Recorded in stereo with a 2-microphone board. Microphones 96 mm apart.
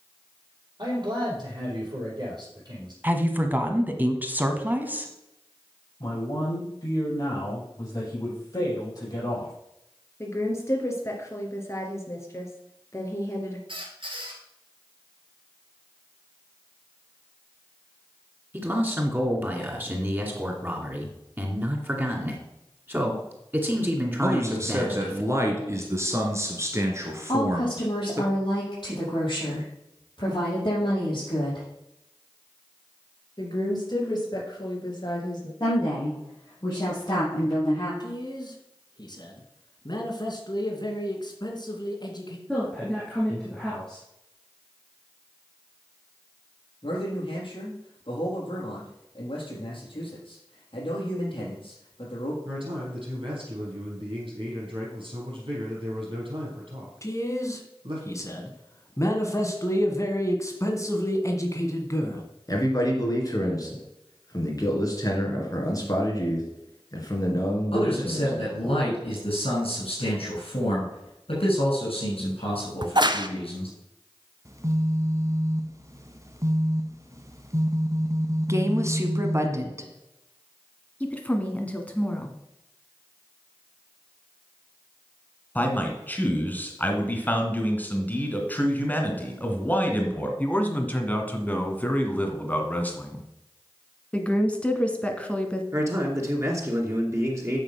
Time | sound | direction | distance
0.8 | a man speaking | 50° right (ahead or behind) | 5 m
3.0 | a woman speaking | 20° right (ahead or behind) | 1.2 m
6.0 | a man speaking | 35° left (ahead or behind) | 6.5 m
10.2 | a woman speaking | 30° left (ahead or behind) | 3 m
13.7 | a squeak | 60° right (ahead or behind) | 2.5 m
18.5 | a man speaking | 20° right (ahead or behind) | 2.5 m
24.2 | a man speaking | 30° right (ahead or behind) | 2 m
27.3 | a woman speaking | 50° left (ahead or behind) | 6 m
33.4 | a woman speaking | 45° left (ahead or behind) | 4 m
35.6 | a woman speaking | 40° left (ahead or behind) | 5 m
38.0 | a man speaking | 45° left (ahead or behind) | 2.5 m
42.5 | a woman speaking | 5° left (ahead or behind) | 2.5 m
46.8 | a man speaking | 55° left (ahead or behind) | 5 m
52.5 | a man speaking | 60° right (ahead or behind) | 4.5 m
57.0 | a man speaking | 30° left (ahead or behind) | 1.9 m
62.5 | a man speaking | 35° left (ahead or behind) | 3 m
67.7 | a man speaking | 70° left (ahead or behind) | 6 m
72.8 | a crack | 50° right (ahead or behind) | 0.7 m
74.5 | a phone buzzing | 35° right (ahead or behind) | 1.0 m
78.5 | a woman speaking | 30° right (ahead or behind) | 1.2 m
81.0 | a woman speaking | 15° left (ahead or behind) | 1.4 m
85.5 | a man speaking | 20° left (ahead or behind) | 2 m
90.4 | a man speaking | 15° left (ahead or behind) | 1.6 m
94.1 | a woman speaking | 10° left (ahead or behind) | 1.3 m
95.7 | a man speaking | 30° right (ahead or behind) | 2.5 m